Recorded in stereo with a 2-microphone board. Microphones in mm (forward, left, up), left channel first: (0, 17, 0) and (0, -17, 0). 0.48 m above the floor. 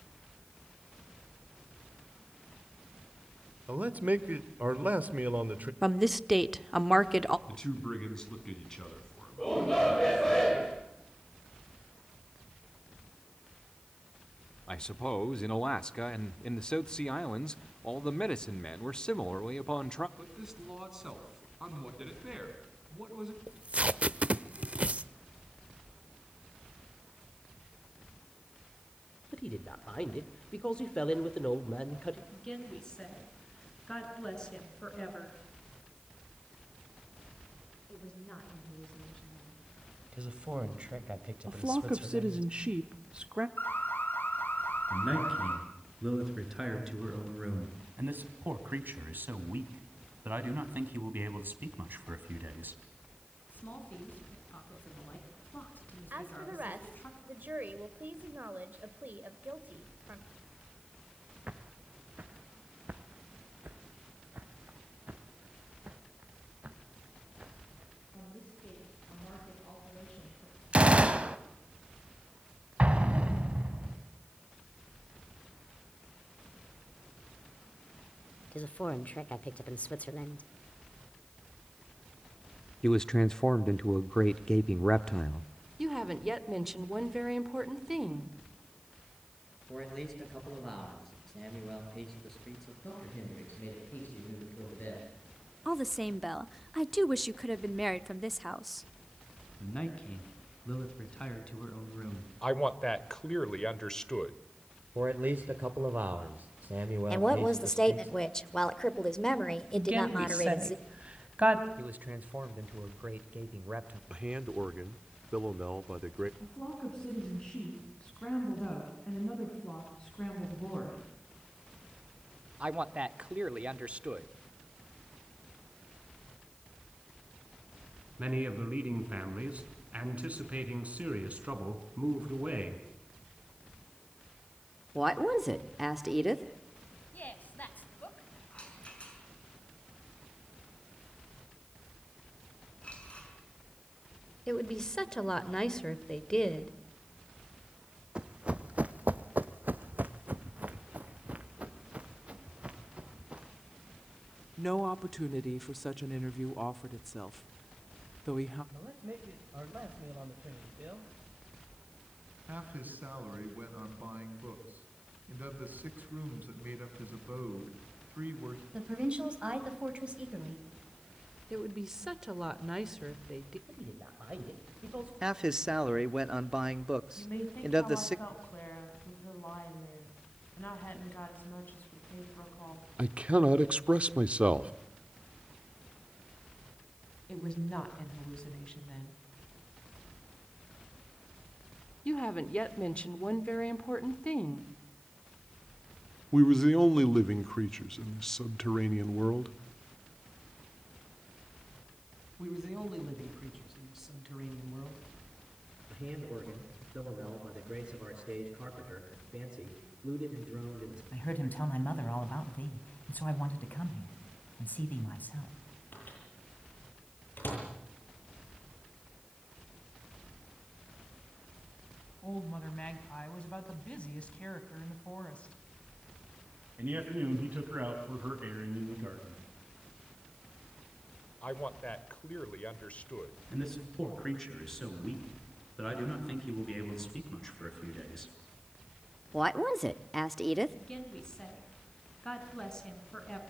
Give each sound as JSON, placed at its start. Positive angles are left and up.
{"t": 3.7, "sound": "a man speaking", "side_deg": -50, "distance_m": 1.6}
{"t": 5.8, "sound": "a woman speaking", "side_deg": 0, "distance_m": 0.8}
{"t": 7.5, "sound": "a man speaking", "side_deg": 20, "distance_m": 4.5}
{"t": 9.4, "sound": "a shout", "side_deg": 15, "distance_m": 2.5}
{"t": 14.7, "sound": "a man speaking", "side_deg": 30, "distance_m": 0.9}
{"t": 20.2, "sound": "a man speaking", "side_deg": -10, "distance_m": 5.0}
{"t": 23.5, "sound": "tape being pulled", "side_deg": -40, "distance_m": 0.7}
{"t": 29.3, "sound": "a man speaking", "side_deg": 35, "distance_m": 1.3}
{"t": 32.3, "sound": "a woman speaking", "side_deg": 25, "distance_m": 6.5}
{"t": 37.9, "sound": "a woman speaking", "side_deg": 30, "distance_m": 7.0}
{"t": 40.1, "sound": "a woman speaking", "side_deg": -35, "distance_m": 2.5}
{"t": 41.5, "sound": "a woman speaking", "side_deg": -30, "distance_m": 0.9}
{"t": 43.6, "sound": "an alarm", "side_deg": 80, "distance_m": 3.5}
{"t": 44.9, "sound": "a man speaking", "side_deg": -10, "distance_m": 6.0}
{"t": 48.0, "sound": "a man speaking", "side_deg": -75, "distance_m": 3.0}
{"t": 53.5, "sound": "a woman speaking", "side_deg": 70, "distance_m": 6.0}
{"t": 56.1, "sound": "a woman speaking", "side_deg": -65, "distance_m": 1.7}
{"t": 61.5, "sound": "footsteps", "side_deg": -40, "distance_m": 1.9}
{"t": 68.1, "sound": "a woman speaking", "side_deg": 65, "distance_m": 9.0}
{"t": 70.7, "sound": "a gunshot", "side_deg": -40, "distance_m": 1.7}
{"t": 72.8, "sound": "an explosion", "side_deg": -35, "distance_m": 3.0}
{"t": 78.5, "sound": "a woman speaking", "side_deg": 50, "distance_m": 1.0}
{"t": 82.8, "sound": "a man speaking", "side_deg": 25, "distance_m": 0.8}
{"t": 85.8, "sound": "a woman speaking", "side_deg": -5, "distance_m": 1.6}
{"t": 89.7, "sound": "a man speaking", "side_deg": 10, "distance_m": 8.0}
{"t": 92.8, "sound": "a man speaking", "side_deg": 60, "distance_m": 9.0}
{"t": 95.7, "sound": "a woman speaking", "side_deg": 5, "distance_m": 0.7}
{"t": 99.6, "sound": "a man speaking", "side_deg": 35, "distance_m": 3.5}
{"t": 102.4, "sound": "a man speaking", "side_deg": 20, "distance_m": 1.4}
{"t": 105.0, "sound": "a man speaking", "side_deg": -60, "distance_m": 1.5}
{"t": 107.1, "sound": "a woman speaking", "side_deg": 25, "distance_m": 1.5}
{"t": 109.8, "sound": "a woman speaking", "side_deg": -40, "distance_m": 3.0}
{"t": 111.8, "sound": "a man speaking", "side_deg": -55, "distance_m": 1.5}
{"t": 114.1, "sound": "a man speaking", "side_deg": -30, "distance_m": 0.9}
{"t": 116.4, "sound": "a woman speaking", "side_deg": 35, "distance_m": 6.0}
{"t": 122.6, "sound": "a man speaking", "side_deg": -35, "distance_m": 0.9}
{"t": 128.2, "sound": "a man speaking", "side_deg": -45, "distance_m": 4.0}
{"t": 134.9, "sound": "a woman speaking", "side_deg": 0, "distance_m": 1.0}
{"t": 137.1, "sound": "a woman speaking", "side_deg": 60, "distance_m": 3.0}
{"t": 138.5, "sound": "a rattle", "side_deg": 35, "distance_m": 5.5}
{"t": 144.5, "sound": "a woman speaking", "side_deg": 20, "distance_m": 1.7}
{"t": 148.2, "sound": "running footsteps", "side_deg": -30, "distance_m": 1.4}
{"t": 154.6, "sound": "a woman speaking", "side_deg": 5, "distance_m": 0.8}
{"t": 158.7, "sound": "a man speaking", "side_deg": -50, "distance_m": 2.5}
{"t": 162.5, "sound": "a man speaking", "side_deg": -60, "distance_m": 4.5}
{"t": 168.7, "sound": "a woman speaking", "side_deg": -35, "distance_m": 3.0}
{"t": 171.5, "sound": "a woman speaking", "side_deg": -10, "distance_m": 1.3}
{"t": 173.7, "sound": "a man speaking", "side_deg": -40, "distance_m": 2.5}
{"t": 175.2, "sound": "a man speaking", "side_deg": -15, "distance_m": 0.8}
{"t": 177.2, "sound": "a woman speaking", "side_deg": 75, "distance_m": 4.5}
{"t": 183.0, "sound": "a man speaking", "side_deg": -35, "distance_m": 0.8}
{"t": 187.3, "sound": "a woman speaking", "side_deg": 30, "distance_m": 3.5}
{"t": 192.1, "sound": "a woman speaking", "side_deg": 40, "distance_m": 1.3}
{"t": 196.3, "sound": "a man speaking", "side_deg": 15, "distance_m": 0.8}
{"t": 202.4, "sound": "a man speaking", "side_deg": -10, "distance_m": 4.5}
{"t": 205.9, "sound": "a man speaking", "side_deg": -20, "distance_m": 8.5}
{"t": 211.1, "sound": "a man speaking", "side_deg": 60, "distance_m": 3.0}
{"t": 215.9, "sound": "a microwave", "side_deg": 85, "distance_m": 9.5}
{"t": 222.2, "sound": "a woman speaking", "side_deg": 40, "distance_m": 2.5}
{"t": 226.8, "sound": "a man speaking", "side_deg": -55, "distance_m": 4.0}
{"t": 231.4, "sound": "a man speaking", "side_deg": 45, "distance_m": 1.4}
{"t": 233.5, "sound": "a man speaking", "side_deg": 15, "distance_m": 8.0}
{"t": 239.3, "sound": "a woman speaking", "side_deg": 10, "distance_m": 0.7}
{"t": 240.8, "sound": "a woman speaking", "side_deg": 20, "distance_m": 4.5}